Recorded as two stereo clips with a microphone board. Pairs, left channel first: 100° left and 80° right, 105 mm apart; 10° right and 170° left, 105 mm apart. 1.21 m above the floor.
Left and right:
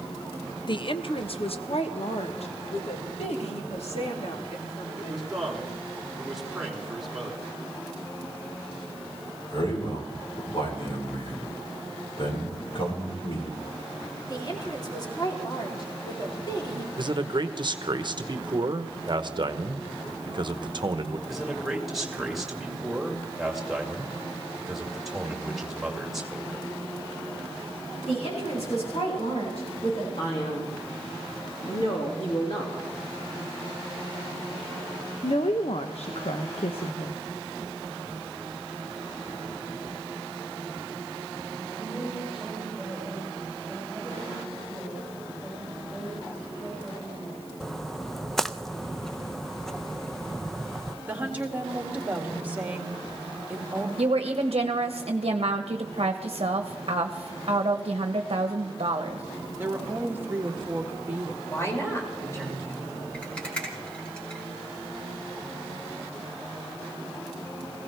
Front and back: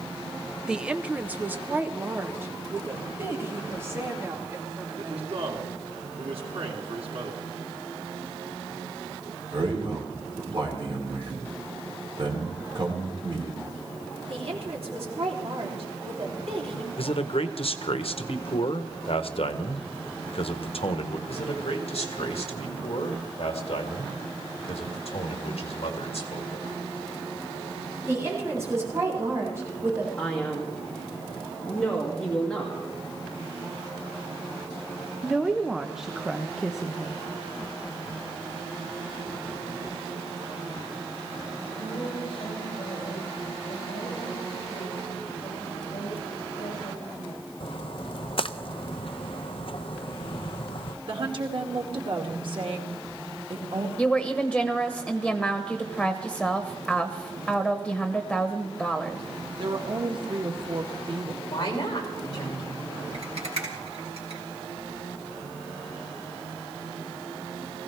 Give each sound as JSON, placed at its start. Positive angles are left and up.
{"t": 0.7, "sound": "a woman speaking", "azimuth_deg": 90, "distance_m": 0.6}
{"t": 5.0, "sound": "a man speaking", "azimuth_deg": -170, "distance_m": 3.0}
{"t": 9.5, "sound": "a man speaking", "azimuth_deg": 130, "distance_m": 4.5}
{"t": 14.3, "sound": "a woman speaking", "azimuth_deg": 150, "distance_m": 3.0}
{"t": 17.0, "sound": "a man speaking", "azimuth_deg": -35, "distance_m": 1.0}
{"t": 21.3, "sound": "a man speaking", "azimuth_deg": 5, "distance_m": 2.5}
{"t": 28.1, "sound": "a woman speaking", "azimuth_deg": 105, "distance_m": 8.0}
{"t": 30.2, "sound": "a man speaking", "azimuth_deg": 70, "distance_m": 2.5}
{"t": 35.2, "sound": "a woman speaking", "azimuth_deg": 85, "distance_m": 0.8}
{"t": 41.7, "sound": "a woman speaking", "azimuth_deg": 25, "distance_m": 6.5}
{"t": 47.6, "sound": "a splash", "azimuth_deg": 15, "distance_m": 0.5}
{"t": 51.0, "sound": "a woman speaking", "azimuth_deg": -155, "distance_m": 2.5}
{"t": 54.0, "sound": "a woman speaking", "azimuth_deg": -100, "distance_m": 1.0}
{"t": 59.6, "sound": "a woman speaking", "azimuth_deg": -150, "distance_m": 1.6}
{"t": 61.4, "sound": "a woman speaking", "azimuth_deg": 35, "distance_m": 5.0}
{"t": 63.1, "sound": "a rattle", "azimuth_deg": 180, "distance_m": 3.5}